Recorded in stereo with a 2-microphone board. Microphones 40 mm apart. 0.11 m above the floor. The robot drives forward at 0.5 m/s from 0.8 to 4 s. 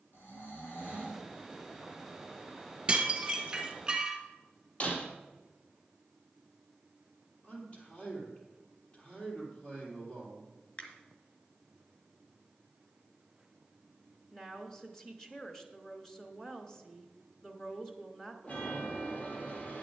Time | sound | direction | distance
0.1 | snoring | 70° left (ahead or behind) | 3 m
2.9 | dishes clattering | 25° right (ahead or behind) | 1.4 m
4.8 | breaking glass | 35° left (ahead or behind) | 2 m
7.4 | a man speaking | 30° left (ahead or behind) | 3.5 m
10.8 | a finger snap | 35° left (ahead or behind) | 1.7 m
14.3 | a woman speaking | 15° left (ahead or behind) | 1.1 m
18.4 | a chime | 40° left (ahead or behind) | 3 m